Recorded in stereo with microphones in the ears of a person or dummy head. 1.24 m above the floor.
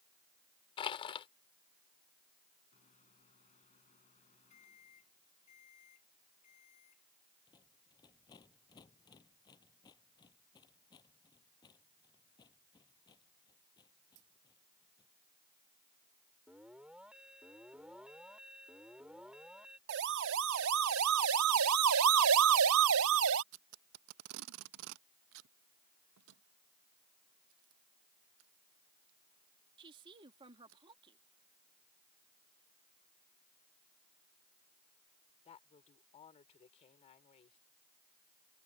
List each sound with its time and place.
0.8 s crushing: 25° left (ahead or behind)
2.7 s a microwave: 40° left (ahead or behind)
7.5 s a rattle: 20° left (ahead or behind)
14.2 s a dropped coin: 80° right
16.5 s an alarm: 5° right (ahead or behind)
19.9 s a siren: 55° right (ahead or behind); by 23.4 s 80° right
23.5 s tape being pulled: 65° right (ahead or behind)
29.8 s a woman speaking: 30° right (ahead or behind)
35.5 s a woman speaking: 30° left (ahead or behind)